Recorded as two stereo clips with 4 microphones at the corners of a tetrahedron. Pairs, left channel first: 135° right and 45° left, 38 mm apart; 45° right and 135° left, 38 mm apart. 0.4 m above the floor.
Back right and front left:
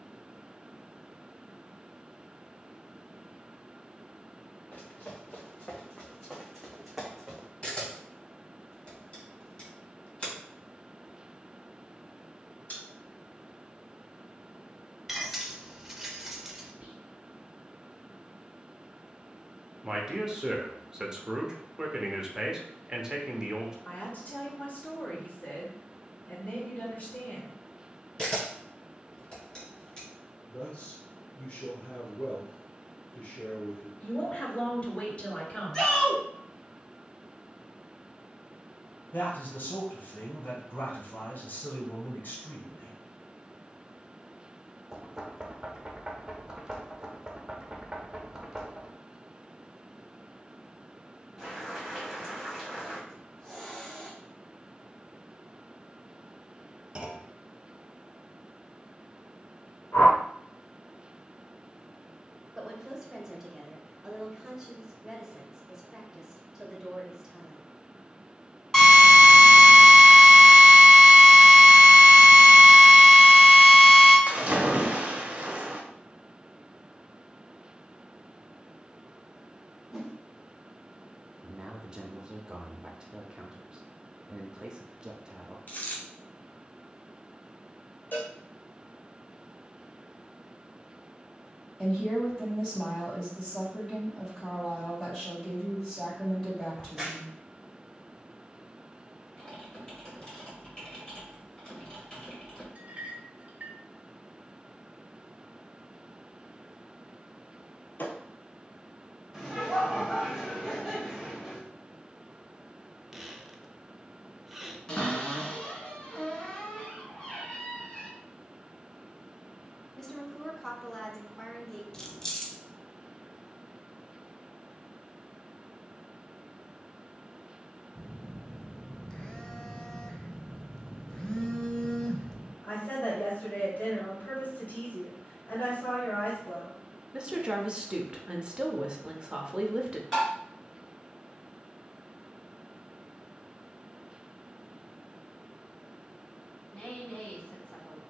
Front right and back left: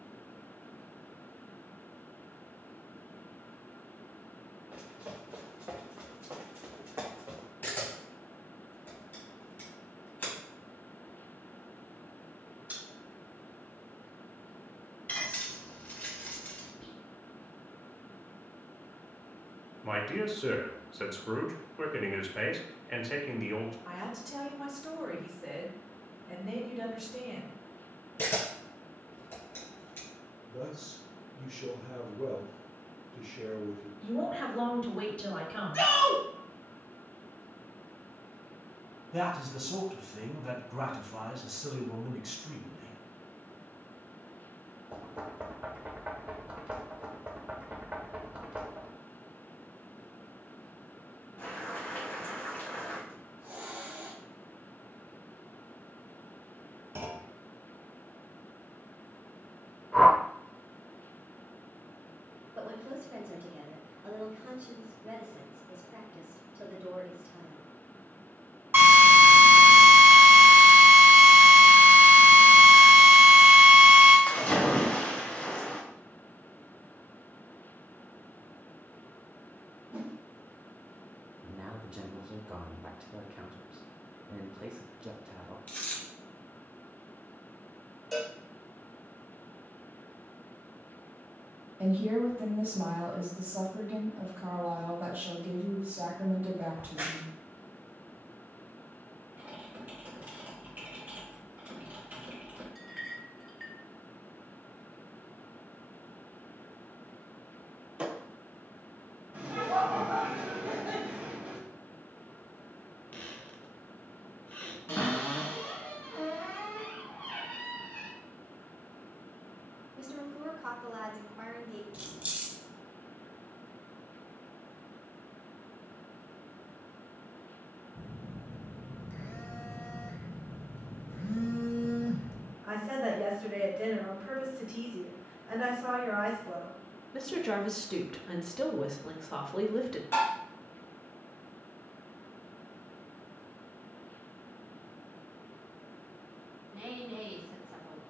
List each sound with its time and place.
4.7 s running footsteps: straight behind, 2.5 m; by 7.5 s 125° left, 1.7 m
7.6 s a camera shutter: 70° right, 2.5 m
12.7 s a pop: 175° left, 3 m
15.1 s cutlery clinking: 30° right, 0.7 m
16.8 s whispering: 5° left, 1.1 m
19.8 s a man speaking: 40° left, 0.9 m
23.9 s a woman speaking: 140° right, 1.5 m
28.2 s a camera shutter: 65° right, 2.5 m
30.5 s a man speaking: 115° right, 1.0 m
34.0 s a woman speaking: 85° right, 2.0 m
35.7 s a shout: 60° right, 2.5 m
39.1 s a man speaking: 140° right, 1.8 m
44.9 s knocking: 105° left, 0.9 m
51.4 s boiling: 40° right, 2.0 m
53.1 s a hiss: 145° left, 1.7 m
57.0 s a clunk: 110° left, 0.6 m
59.9 s a whoosh: 120° right, 1.4 m
62.5 s a woman speaking: 130° left, 2 m
68.7 s a drill: 150° left, 2.5 m
74.3 s a splash: 5° right, 1.2 m
79.9 s a whoosh: 130° left, 1.9 m
81.4 s a man speaking: 95° left, 1.0 m
85.7 s a dropped coin: 90° right, 1.7 m
88.1 s a cowbell: 130° right, 1.7 m
91.8 s a woman speaking: 155° left, 2 m
96.8 s a crack: 125° left, 1.6 m
99.4 s typing on a keyboard: 160° left, 1.9 m
102.8 s a clink: 45° left, 0.8 m
108.0 s a thud: 165° right, 0.9 m
109.3 s laughter: 130° left, 2 m
113.1 s a squeak: 35° right, 0.6 m
114.9 s a cupboard door: 60° right, 1.7 m
120.0 s a woman speaking: 155° left, 0.8 m
121.9 s keys jangling: 155° left, 0.6 m
128.0 s a phone buzzing: 65° right, 0.6 m
132.6 s a woman speaking: 170° right, 2 m
137.1 s a woman speaking: 20° left, 0.8 m
140.1 s tapping: 55° right, 2.5 m
146.7 s a woman speaking: 165° left, 3 m